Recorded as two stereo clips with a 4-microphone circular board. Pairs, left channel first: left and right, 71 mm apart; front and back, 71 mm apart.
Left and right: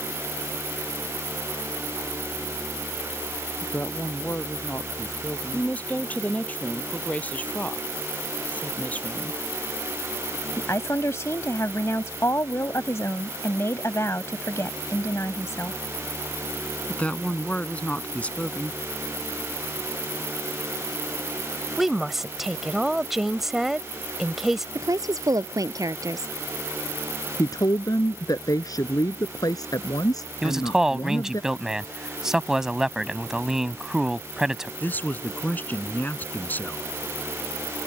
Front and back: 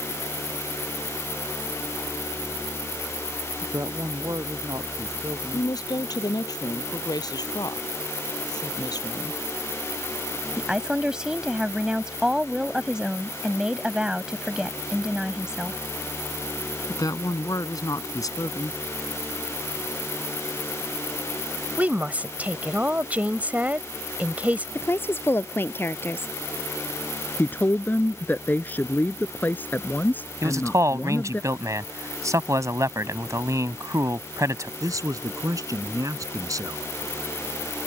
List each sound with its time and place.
3.6 s a woman speaking: 145° left
5.5 s a woman speaking: 20° left
10.6 s a woman speaking: 105° left
16.9 s a woman speaking: 20° left
21.8 s a woman speaking: 170° right
24.8 s a woman speaking: 55° right
27.4 s a woman speaking: 65° left
30.4 s a man speaking: 170° right
34.8 s a man speaking: 155° left